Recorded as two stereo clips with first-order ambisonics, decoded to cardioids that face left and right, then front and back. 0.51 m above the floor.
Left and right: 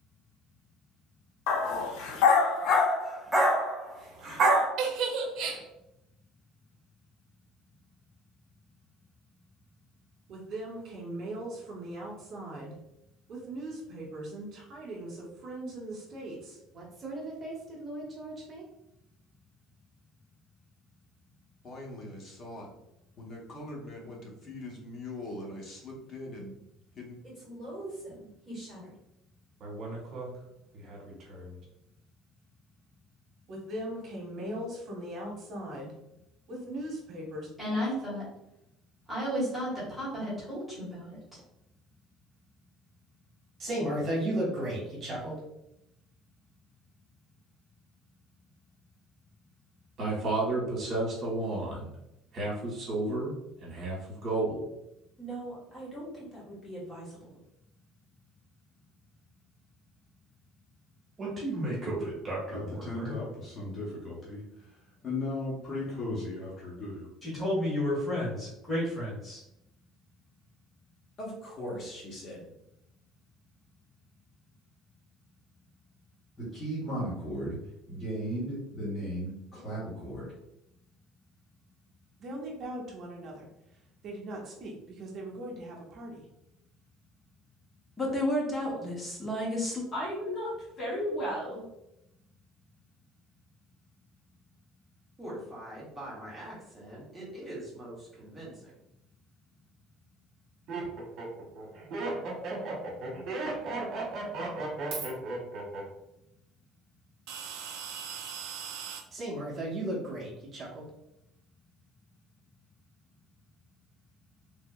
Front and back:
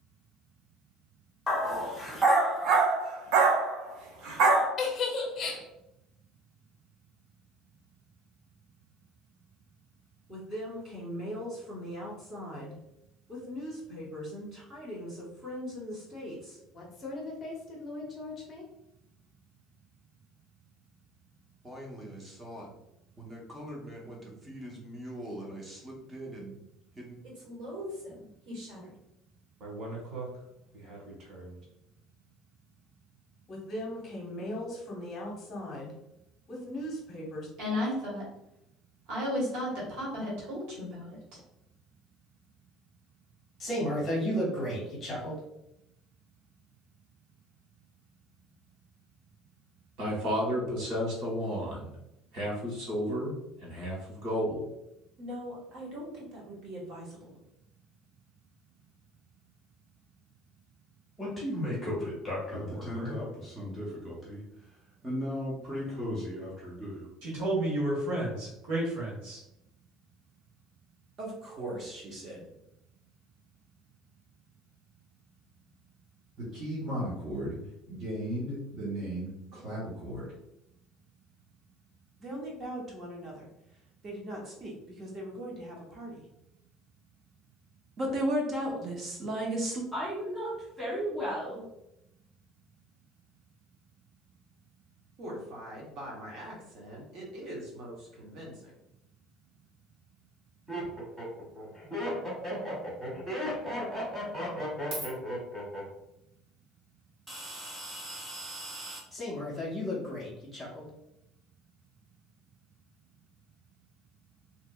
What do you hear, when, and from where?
1.5 s a dog barking: 80° left, 1.0 m; by 4.7 s 145° right, 1.3 m
4.8 s a giggle: 60° right, 0.8 m
10.3 s a woman speaking: 120° right, 1.4 m
16.7 s a woman speaking: 45° right, 0.8 m
21.6 s a man speaking: 115° left, 0.7 m
27.2 s a woman speaking: straight behind, 1.9 m
29.6 s a man speaking: 135° right, 1.4 m
33.5 s a woman speaking: 50° right, 1.0 m
37.6 s a woman speaking: straight behind, 1.8 m
43.6 s a man speaking: 50° right, 1.3 m
50.0 s a man speaking: 150° right, 1.6 m
55.2 s a woman speaking: 160° left, 1.2 m
61.2 s a man speaking: 65° right, 1.3 m
62.5 s a man speaking: 115° left, 0.7 m
67.2 s a man speaking: 170° left, 1.5 m
71.2 s a man speaking: 130° left, 0.9 m
76.4 s a man speaking: 150° left, 1.4 m
82.2 s a woman speaking: 125° right, 0.8 m
88.0 s a woman speaking: 150° left, 0.7 m
89.9 s a woman speaking: 110° left, 0.8 m
95.2 s a woman speaking: straight behind, 1.1 m
100.7 s laughter: 115° right, 1.2 m
104.9 s a dropped coin: 135° right, 0.9 m
107.3 s a bell: 105° right, 0.5 m
109.1 s a man speaking: 100° right, 0.8 m